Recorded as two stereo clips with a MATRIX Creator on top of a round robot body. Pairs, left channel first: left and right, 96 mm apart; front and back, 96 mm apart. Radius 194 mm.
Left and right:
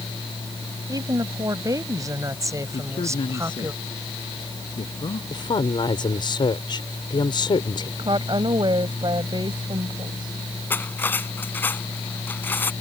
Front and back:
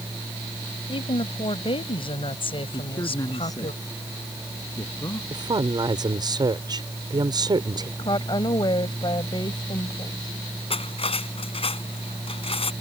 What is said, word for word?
Even the poor babies are not safe from this popular... The fun lies in the search, the uncertainty. Caught unawares by a base impulse.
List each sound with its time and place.
0.9 s a woman speaking: 35° right; by 3.7 s 25° right
2.7 s a man speaking: 50° left
5.3 s a woman speaking: 135° left
8.0 s a woman speaking: 45° right
10.7 s cutlery clinking: 20° left